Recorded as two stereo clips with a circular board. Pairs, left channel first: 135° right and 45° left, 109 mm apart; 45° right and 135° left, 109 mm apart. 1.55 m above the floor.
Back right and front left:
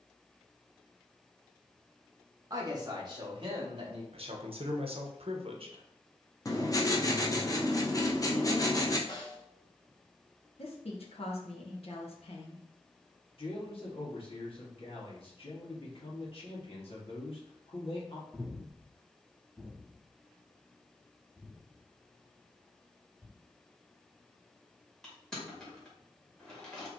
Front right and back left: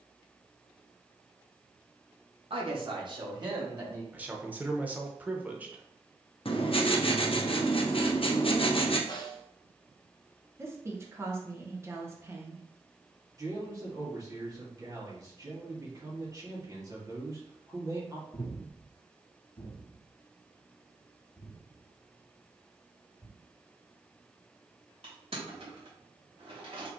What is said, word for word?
I guess I'd show him that you I shall consider myself privileged. This speech caused me a jealous pang. Jailers and overseers of galleys generally become the champions of those whom they ought.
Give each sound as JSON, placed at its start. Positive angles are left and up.
{"t": 2.5, "sound": "a woman speaking", "azimuth_deg": 100, "distance_m": 1.4}
{"t": 4.1, "sound": "a man speaking", "azimuth_deg": 60, "distance_m": 0.9}
{"t": 6.5, "sound": "writing", "azimuth_deg": -80, "distance_m": 0.8}
{"t": 9.1, "sound": "a snare drum", "azimuth_deg": -90, "distance_m": 1.1}
{"t": 10.6, "sound": "a woman speaking", "azimuth_deg": -160, "distance_m": 1.2}
{"t": 13.4, "sound": "a man speaking", "azimuth_deg": -165, "distance_m": 1.6}
{"t": 18.3, "sound": "breathing", "azimuth_deg": -50, "distance_m": 1.7}
{"t": 25.0, "sound": "crushing", "azimuth_deg": 140, "distance_m": 2.0}